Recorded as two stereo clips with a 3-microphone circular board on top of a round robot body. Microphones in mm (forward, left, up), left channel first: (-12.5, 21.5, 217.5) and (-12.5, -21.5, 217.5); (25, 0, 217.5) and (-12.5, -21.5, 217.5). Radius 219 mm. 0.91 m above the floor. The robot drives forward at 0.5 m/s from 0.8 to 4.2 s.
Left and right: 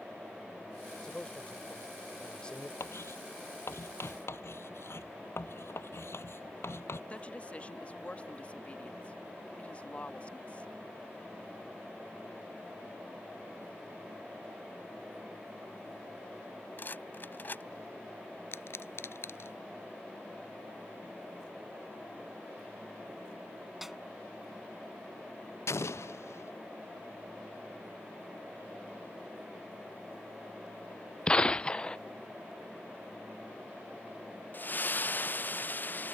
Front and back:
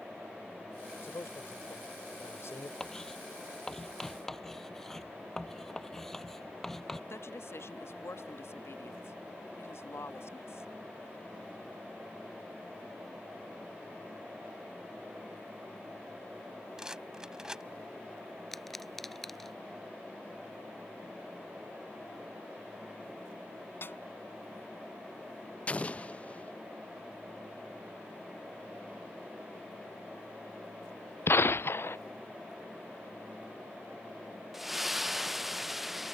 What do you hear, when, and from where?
1.0 s a man speaking: 20° left
2.8 s writing: 110° left; by 7.0 s 115° left
7.1 s a woman speaking: 30° left
16.8 s a rattle: 135° left
18.5 s a pop: 115° left
23.8 s a snare drum: 5° right
25.7 s an explosion: 90° left
31.3 s a gunshot: 25° left
34.5 s a splash: 125° left